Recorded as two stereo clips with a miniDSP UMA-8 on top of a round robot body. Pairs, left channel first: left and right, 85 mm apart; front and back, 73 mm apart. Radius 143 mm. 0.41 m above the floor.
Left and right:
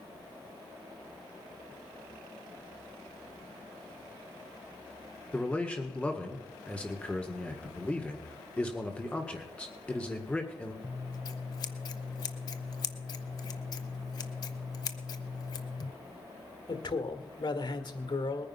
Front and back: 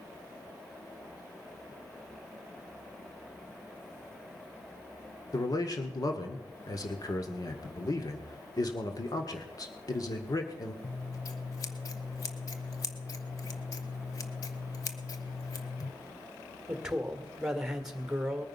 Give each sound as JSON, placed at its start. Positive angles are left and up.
{"t": 5.3, "sound": "a man speaking", "azimuth_deg": 15, "distance_m": 1.8}
{"t": 10.8, "sound": "scissors", "azimuth_deg": 45, "distance_m": 0.7}
{"t": 16.7, "sound": "a man speaking", "azimuth_deg": 100, "distance_m": 1.8}